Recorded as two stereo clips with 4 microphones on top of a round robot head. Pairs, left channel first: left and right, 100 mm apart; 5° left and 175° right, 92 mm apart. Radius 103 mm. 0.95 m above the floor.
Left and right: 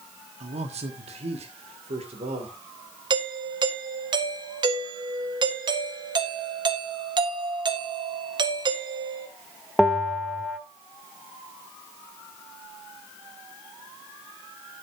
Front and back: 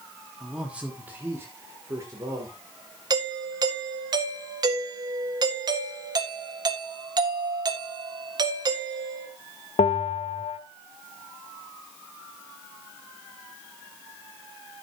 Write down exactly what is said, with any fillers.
I want something to heat, first of all.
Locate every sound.
0.4 s a man speaking: 90° right, 1.7 m; by 2.6 s 115° right, 3 m
3.1 s a doorbell: 130° right, 1.6 m
9.8 s a bell: 5° left, 1.2 m